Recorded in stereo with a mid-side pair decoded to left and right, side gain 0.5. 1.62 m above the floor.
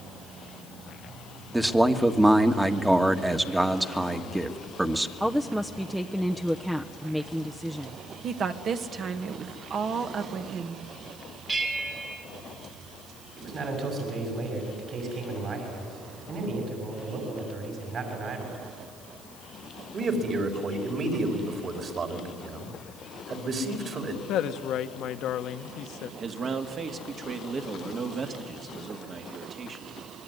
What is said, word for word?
This life of mine I guard as God's high gift from... All this must be taken into account in making decisions. He thought this time it was all up with him. It was not until some days later that the case came into my hands, and in the interval, the local authorities had not been idle. We of the Iroquois, immediately before the slaughter began, had received from it... That is right, my darling, he said. His round face betrayed little or no vestiges of his overnight irritation.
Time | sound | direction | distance
1.5 | a man speaking | 10° right | 1.8 m
5.2 | a woman speaking | 5° right | 1.0 m
8.2 | a woman speaking | 50° right | 1.9 m
11.5 | a bell | 35° right | 3 m
13.4 | a man speaking | 50° right | 6 m
19.9 | a man speaking | 50° right | 5 m
24.3 | a woman speaking | 70° left | 1.6 m
26.2 | a man speaking | 45° right | 2.5 m